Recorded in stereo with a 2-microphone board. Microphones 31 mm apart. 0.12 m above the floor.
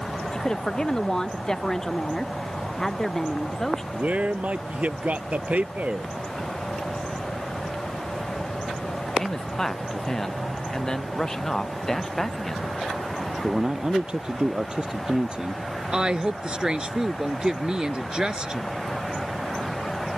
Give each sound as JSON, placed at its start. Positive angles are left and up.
{"t": 0.3, "sound": "a woman speaking", "side_deg": 25}
{"t": 3.9, "sound": "a man speaking", "side_deg": -55}
{"t": 9.2, "sound": "a man speaking", "side_deg": 25}
{"t": 13.4, "sound": "a man speaking", "side_deg": -35}
{"t": 15.9, "sound": "a woman speaking", "side_deg": -30}